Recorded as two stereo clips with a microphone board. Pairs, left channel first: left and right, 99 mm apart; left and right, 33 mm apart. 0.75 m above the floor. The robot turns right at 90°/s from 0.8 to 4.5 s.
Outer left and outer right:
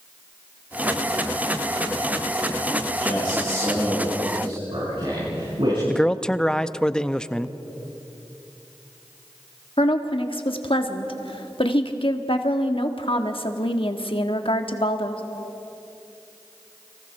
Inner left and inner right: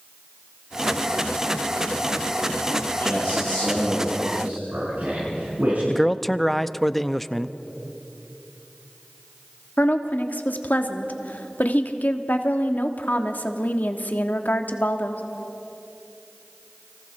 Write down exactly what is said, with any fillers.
The girl turned her eyes toward the Englishman. Colonel Quinnox was pleasant, but he could give Beverly no promise of leniency in regard to Baldwin.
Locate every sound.
3.0 s a man speaking: 75° left (ahead or behind), 8 m; by 5.8 s 60° right (ahead or behind), 8 m
5.9 s a man speaking: 5° left (ahead or behind), 0.5 m
9.8 s a woman speaking: 60° left (ahead or behind), 1.5 m